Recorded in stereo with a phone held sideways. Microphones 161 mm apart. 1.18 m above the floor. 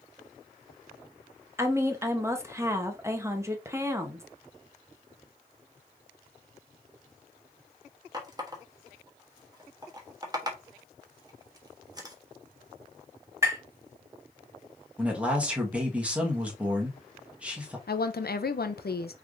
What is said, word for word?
I mean, I must have a hundred pounds. When at last her baby son was born, she thought, I want them every one, please.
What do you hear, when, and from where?
1.6 s a woman speaking: 15° right (ahead or behind), 1.0 m
8.1 s a running tap: 25° right (ahead or behind), 1.1 m
13.4 s tapping: 15° right (ahead or behind), 2.5 m
15.0 s a man speaking: 10° right (ahead or behind), 1.5 m
17.9 s a woman speaking: 80° left, 0.5 m